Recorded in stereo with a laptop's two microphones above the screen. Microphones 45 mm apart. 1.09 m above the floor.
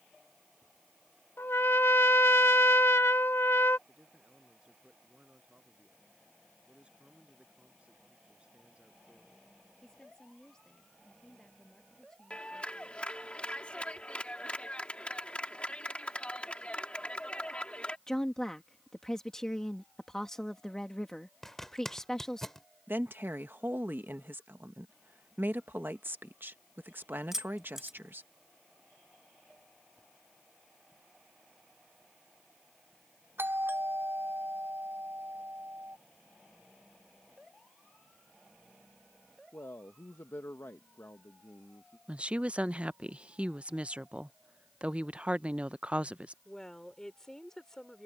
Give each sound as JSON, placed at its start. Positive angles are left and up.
{"t": 1.4, "sound": "a trumpet", "side_deg": 65}
{"t": 3.9, "sound": "a man speaking", "side_deg": -25}
{"t": 9.8, "sound": "a woman speaking", "side_deg": 15}
{"t": 12.3, "sound": "a clap", "side_deg": 25}
{"t": 18.1, "sound": "a woman speaking", "side_deg": 10}
{"t": 21.4, "sound": "a zipper", "side_deg": 5}
{"t": 22.9, "sound": "a woman speaking", "side_deg": -50}
{"t": 27.3, "sound": "keys jangling", "side_deg": -10}
{"t": 33.4, "sound": "a doorbell", "side_deg": -60}
{"t": 39.5, "sound": "a man speaking", "side_deg": 75}
{"t": 42.1, "sound": "a woman speaking", "side_deg": -25}
{"t": 46.5, "sound": "a woman speaking", "side_deg": 15}